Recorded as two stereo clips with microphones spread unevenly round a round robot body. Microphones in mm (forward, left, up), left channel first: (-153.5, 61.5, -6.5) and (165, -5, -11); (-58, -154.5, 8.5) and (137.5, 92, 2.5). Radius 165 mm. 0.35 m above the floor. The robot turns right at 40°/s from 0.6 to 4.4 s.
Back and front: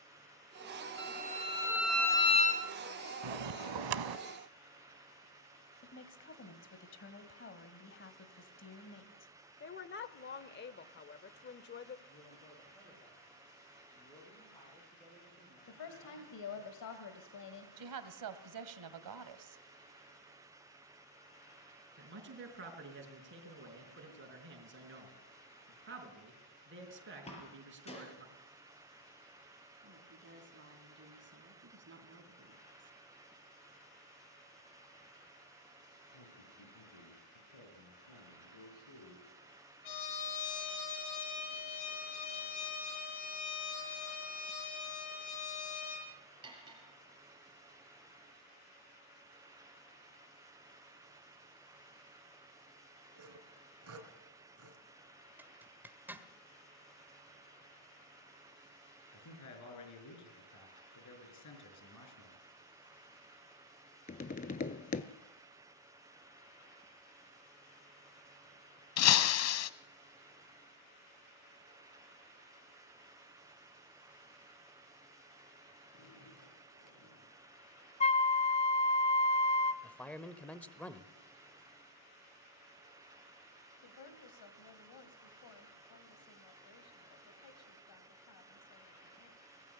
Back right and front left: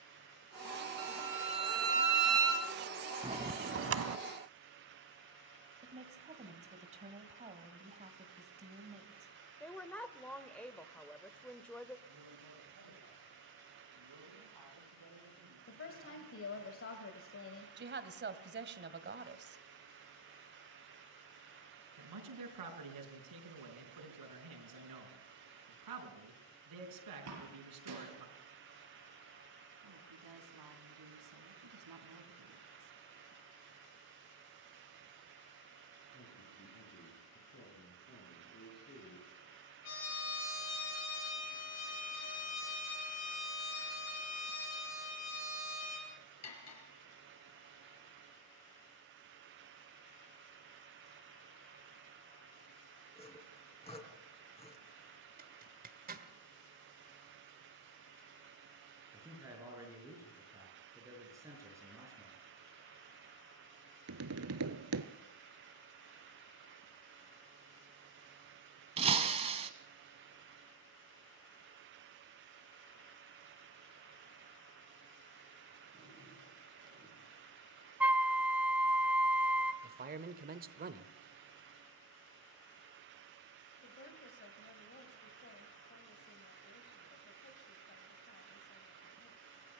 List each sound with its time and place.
1.0 s a violin: 40° left, 3.5 m; by 2.6 s 110° left, 3.5 m
3.2 s a bell: 25° right, 0.9 m; by 4.2 s 15° left, 0.9 m
5.8 s a woman speaking: 120° left, 1.8 m
9.6 s a woman speaking: 150° left, 0.9 m
12.1 s a man speaking: 90° left, 10 m
15.7 s a woman speaking: 175° right, 1.7 m
17.8 s a woman speaking: straight ahead, 1.8 m
22.0 s a man speaking: 40° left, 5 m
27.3 s a door slam: 95° left, 5 m
29.8 s a woman speaking: 40° left, 3 m
36.1 s a man speaking: 170° left, 6.5 m
39.8 s a trumpet: 175° right, 5.5 m
46.4 s cutlery clinking: 90° right, 4 m
53.1 s sawing: 60° right, 3.5 m
55.4 s a zipper: 65° left, 1.5 m
59.1 s a man speaking: 135° left, 5 m
64.1 s tapping: 100° left, 0.9 m
69.0 s breaking glass: 125° left, 0.9 m
75.9 s dripping: 130° left, 8 m
78.0 s a flute: 130° left, 1.3 m
79.8 s a man speaking: 85° left, 1.0 m
83.8 s a woman speaking: 175° left, 2.5 m